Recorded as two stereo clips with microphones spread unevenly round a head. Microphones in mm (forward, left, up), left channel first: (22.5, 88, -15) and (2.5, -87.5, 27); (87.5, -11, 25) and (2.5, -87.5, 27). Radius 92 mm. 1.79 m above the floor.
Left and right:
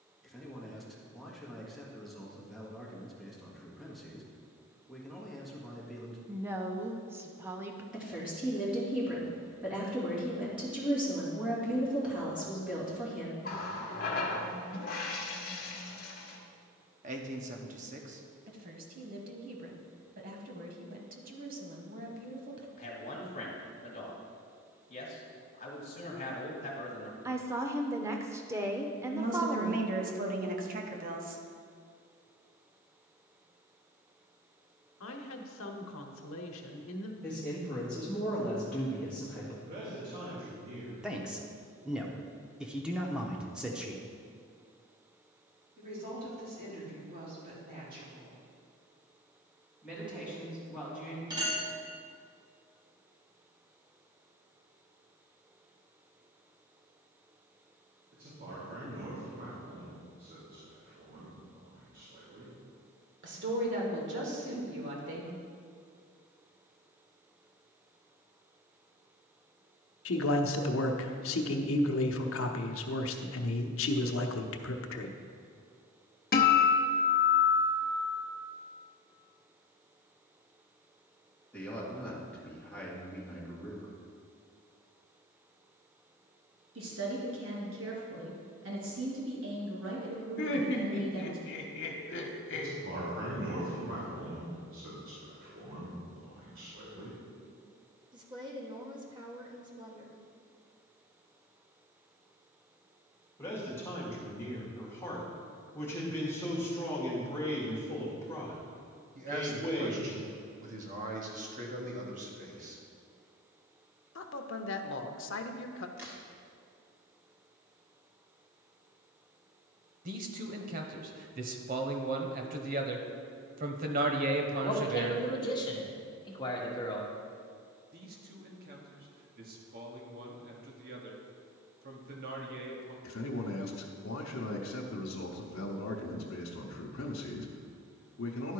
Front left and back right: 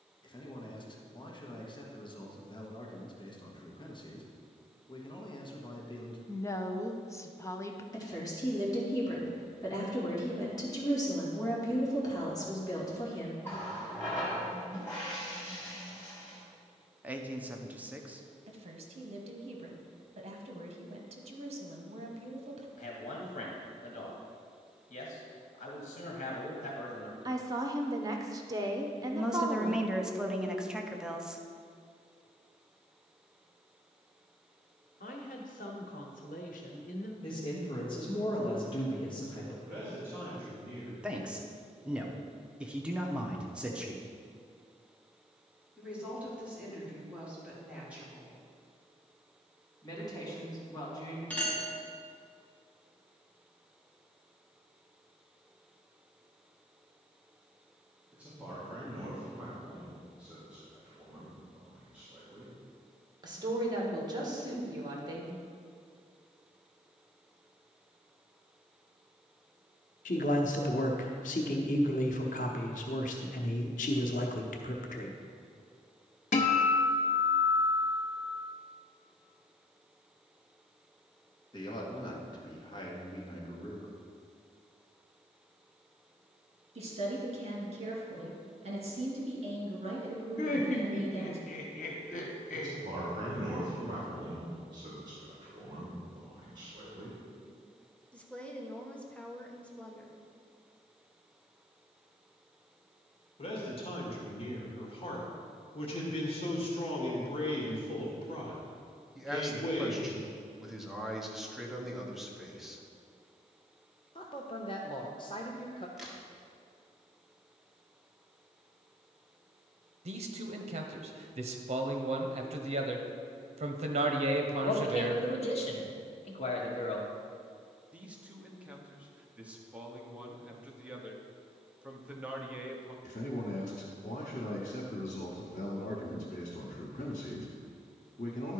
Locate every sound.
0.2 s a man speaking: 5° right, 1.4 m
6.3 s a woman speaking: 25° right, 0.9 m
7.9 s a woman speaking: 15° right, 2.5 m
13.4 s a running tap: 105° left, 1.2 m
17.0 s a man speaking: 65° right, 1.0 m
18.5 s a woman speaking: 120° right, 1.2 m
22.8 s a man speaking: 25° left, 1.8 m
27.2 s a woman speaking: 125° right, 0.6 m
29.1 s a woman speaking: 55° right, 1.0 m
35.0 s a woman speaking: 75° left, 1.0 m
37.2 s a man speaking: 5° right, 1.4 m
39.7 s a man speaking: 70° right, 3 m
41.0 s a man speaking: 75° right, 0.7 m
45.8 s a woman speaking: 60° right, 3.5 m
49.8 s a woman speaking: 15° right, 3 m
51.3 s a clink: 35° right, 2.5 m
58.1 s a man speaking: 60° right, 2.5 m
63.2 s a woman speaking: 85° right, 2.0 m
70.0 s a man speaking: 75° left, 0.8 m
76.3 s a guitar: 35° left, 0.8 m
81.5 s a man speaking: 5° right, 1.8 m
86.8 s a woman speaking: 105° right, 3 m
90.4 s laughter: 60° left, 1.3 m
92.6 s a man speaking: 85° right, 2.5 m
98.1 s a woman speaking: 35° right, 1.4 m
103.4 s a man speaking: 5° left, 2.5 m
109.2 s a man speaking: 50° right, 1.4 m
114.2 s a man speaking: 100° left, 0.6 m
116.0 s a crack: 55° right, 1.5 m
120.0 s a man speaking: 120° right, 0.9 m
124.5 s a man speaking: 15° left, 1.4 m
127.9 s a man speaking: 60° right, 1.4 m
133.0 s a man speaking: 75° left, 0.8 m